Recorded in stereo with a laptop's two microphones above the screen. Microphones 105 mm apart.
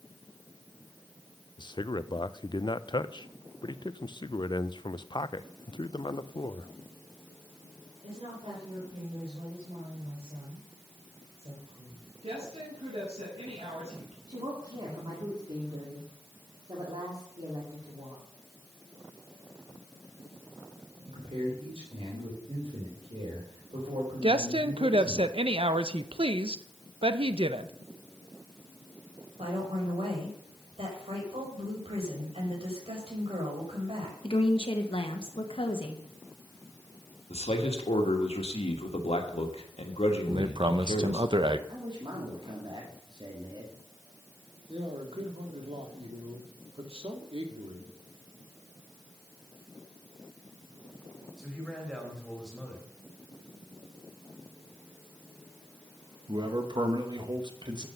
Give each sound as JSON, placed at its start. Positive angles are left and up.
{"t": 1.6, "sound": "a man speaking", "side_deg": 50, "distance_m": 0.5}
{"t": 8.0, "sound": "a woman speaking", "side_deg": -65, "distance_m": 4.5}
{"t": 12.2, "sound": "a woman speaking", "side_deg": -85, "distance_m": 6.5}
{"t": 14.3, "sound": "a woman speaking", "side_deg": -55, "distance_m": 2.5}
{"t": 21.1, "sound": "a man speaking", "side_deg": -70, "distance_m": 4.0}
{"t": 24.2, "sound": "a woman speaking", "side_deg": -60, "distance_m": 0.6}
{"t": 29.4, "sound": "a woman speaking", "side_deg": -65, "distance_m": 5.0}
{"t": 34.2, "sound": "a woman speaking", "side_deg": 60, "distance_m": 1.5}
{"t": 37.3, "sound": "a man speaking", "side_deg": 75, "distance_m": 1.6}
{"t": 40.3, "sound": "a man speaking", "side_deg": -50, "distance_m": 0.7}
{"t": 41.7, "sound": "a man speaking", "side_deg": -45, "distance_m": 2.5}
{"t": 44.7, "sound": "a man speaking", "side_deg": -60, "distance_m": 2.0}
{"t": 51.4, "sound": "a man speaking", "side_deg": 0, "distance_m": 3.5}
{"t": 56.3, "sound": "a man speaking", "side_deg": -45, "distance_m": 1.3}